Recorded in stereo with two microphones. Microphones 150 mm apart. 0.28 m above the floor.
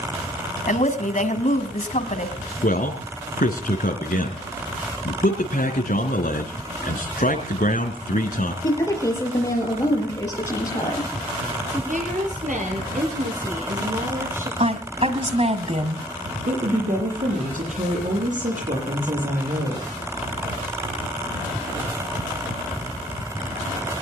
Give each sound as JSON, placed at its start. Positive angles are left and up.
{"t": 0.7, "sound": "a woman speaking", "side_deg": 55, "distance_m": 2.0}
{"t": 2.6, "sound": "a man speaking", "side_deg": 70, "distance_m": 3.0}
{"t": 8.6, "sound": "a woman speaking", "side_deg": 20, "distance_m": 6.5}
{"t": 11.7, "sound": "a woman speaking", "side_deg": -60, "distance_m": 7.5}
{"t": 14.6, "sound": "a woman speaking", "side_deg": -45, "distance_m": 2.0}
{"t": 16.5, "sound": "a woman speaking", "side_deg": -60, "distance_m": 8.5}